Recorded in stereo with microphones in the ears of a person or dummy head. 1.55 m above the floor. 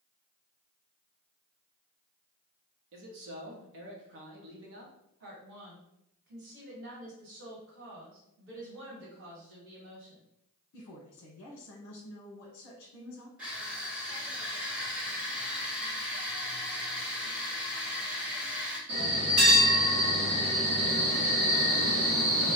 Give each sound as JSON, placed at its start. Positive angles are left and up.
{"t": 2.9, "sound": "a man speaking", "side_deg": -65, "distance_m": 0.8}
{"t": 5.2, "sound": "a woman speaking", "side_deg": -65, "distance_m": 1.4}
{"t": 10.7, "sound": "a woman speaking", "side_deg": 70, "distance_m": 1.0}
{"t": 13.4, "sound": "crushing", "side_deg": -5, "distance_m": 0.7}
{"t": 18.9, "sound": "a bell", "side_deg": -65, "distance_m": 0.8}